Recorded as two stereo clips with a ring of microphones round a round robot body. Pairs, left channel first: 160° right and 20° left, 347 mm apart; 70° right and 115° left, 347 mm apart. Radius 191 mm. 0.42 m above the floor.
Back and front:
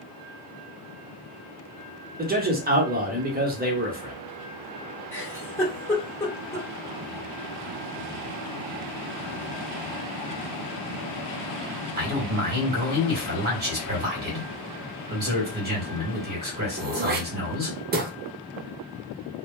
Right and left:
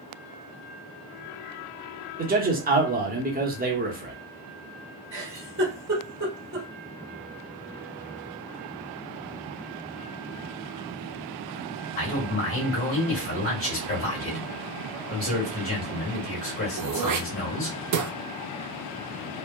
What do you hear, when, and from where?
2.2 s a man speaking: 65° left, 1.1 m
5.1 s a giggle: 125° left, 1.6 m
12.0 s a man speaking: 30° right, 2.0 m
16.8 s throat clearing: 85° left, 0.6 m